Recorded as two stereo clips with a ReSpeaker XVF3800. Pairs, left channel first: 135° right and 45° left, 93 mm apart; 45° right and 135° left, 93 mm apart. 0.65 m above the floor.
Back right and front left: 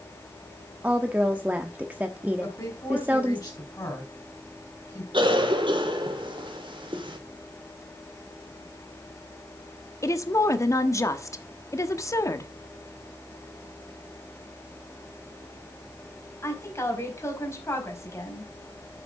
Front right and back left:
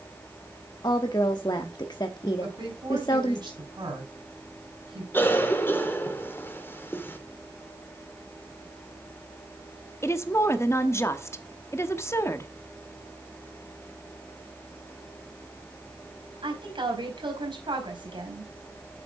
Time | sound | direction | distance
0.8 | a woman speaking | 25° right | 0.8 m
2.4 | a woman speaking | 175° left | 5 m
5.1 | a cough | 20° left | 2 m
10.0 | a woman speaking | 95° right | 1.1 m
16.4 | a woman speaking | 165° left | 4.5 m